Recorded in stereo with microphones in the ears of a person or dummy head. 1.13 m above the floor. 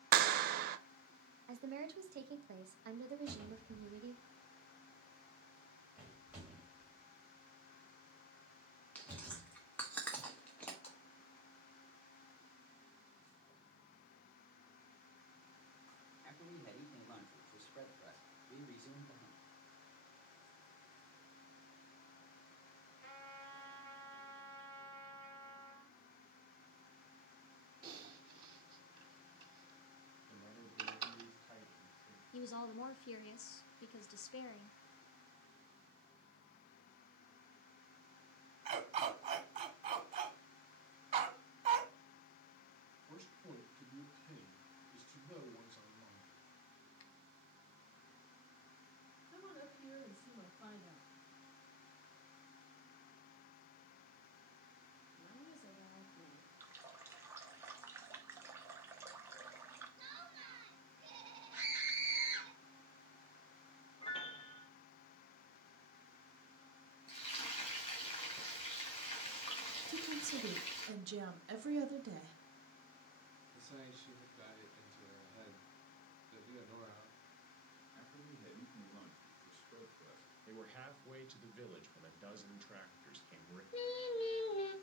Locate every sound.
0.1 s a clap: 50° right (ahead or behind), 0.6 m
1.5 s a woman speaking: 55° right (ahead or behind), 0.9 m
3.3 s a cupboard door: 10° right (ahead or behind), 2.5 m
8.9 s chewing: 5° left (ahead or behind), 1.2 m
10.8 s a splash: 30° left (ahead or behind), 1.7 m
16.2 s a man speaking: 10° left (ahead or behind), 2 m
23.0 s a trumpet: 10° left (ahead or behind), 4 m
27.8 s typing on a keyboard: 30° right (ahead or behind), 2 m
30.3 s a man speaking: centre (ahead or behind), 5 m
32.3 s a woman speaking: 70° left (ahead or behind), 0.6 m
38.6 s a dog barking: 40° right (ahead or behind), 2 m
43.1 s a man speaking: 5° left (ahead or behind), 5 m
47.0 s a finger snap: 80° left, 0.6 m
49.3 s a woman speaking: 5° right (ahead or behind), 3.5 m
55.2 s a woman speaking: 35° left (ahead or behind), 0.7 m
56.6 s a running tap: 15° right (ahead or behind), 0.8 m
60.0 s laughter: 30° right (ahead or behind), 1.4 m
61.5 s a scream: 15° right (ahead or behind), 2 m
64.0 s a piano: 30° left (ahead or behind), 0.9 m
67.1 s frying: 30° left (ahead or behind), 1.8 m
69.9 s a woman speaking: 70° right (ahead or behind), 1.0 m
73.5 s a man speaking: 40° right (ahead or behind), 2.5 m
78.0 s a man speaking: 5° right (ahead or behind), 1.8 m
80.5 s a man speaking: 5° right (ahead or behind), 1.1 m
83.7 s singing: 35° left (ahead or behind), 1.1 m